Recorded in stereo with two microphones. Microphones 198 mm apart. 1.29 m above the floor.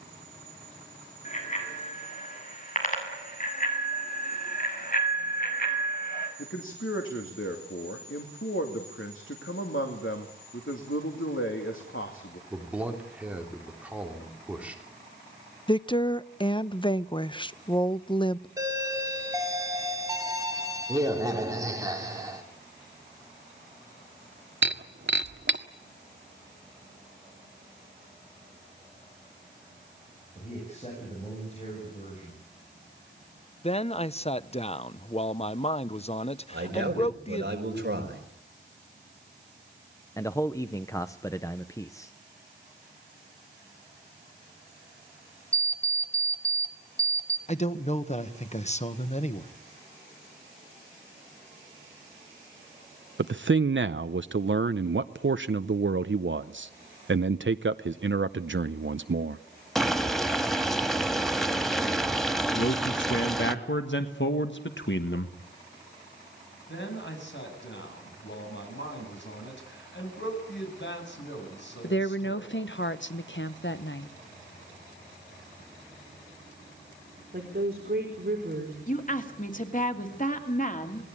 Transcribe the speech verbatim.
The conspirators, therefore, implored the prince to come among them with as little delay as possible. The blunt head of the column pushed. Victor and vanquished rolled limp. You'll never thank us. He accepted the momentary diversion. Then I sat down, while my mind was on it, I doubt and wrote it, the... but I will try. And the whole evening cost but a dime apiece. I don't know that I think I saw them anyway. But the thing now was to learn in what portion of the world he was, and then take up his interrupted journey once more. Loki swam backwards and forwards between them. Then I sat down, while my mind was on it, and wrote the advance notice of... There were no faint hearts in the camp that night. Like those great rivers. You ask me to bear with that man?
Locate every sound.
1.2 s a bicycle bell: 35° left (ahead or behind), 8 m; by 6.3 s 50° left (ahead or behind), 5 m
6.4 s a man speaking: 85° left, 2.5 m
12.5 s a man speaking: 5° right (ahead or behind), 3.5 m
15.7 s a woman speaking: 25° left (ahead or behind), 0.6 m
18.6 s a doorbell: 15° right (ahead or behind), 4 m
24.6 s breaking glass: 65° right (ahead or behind), 1.6 m
30.4 s a man speaking: 35° left (ahead or behind), 8.5 m
33.6 s a man speaking: 30° left (ahead or behind), 0.7 m
36.5 s a man speaking: 55° right (ahead or behind), 4.5 m
40.2 s a man speaking: 15° left (ahead or behind), 0.8 m
45.5 s an alarm clock: 25° left (ahead or behind), 1.6 m
47.5 s a man speaking: 35° left (ahead or behind), 1.4 m
53.2 s a man speaking: 65° right (ahead or behind), 0.7 m
59.8 s boiling: centre (ahead or behind), 1.7 m
62.5 s a man speaking: 65° left (ahead or behind), 1.5 m
66.7 s a man speaking: 65° left (ahead or behind), 8 m
71.8 s a woman speaking: 65° left (ahead or behind), 1.1 m
77.3 s a woman speaking: 50° right (ahead or behind), 4.5 m
78.9 s a woman speaking: 40° left (ahead or behind), 3 m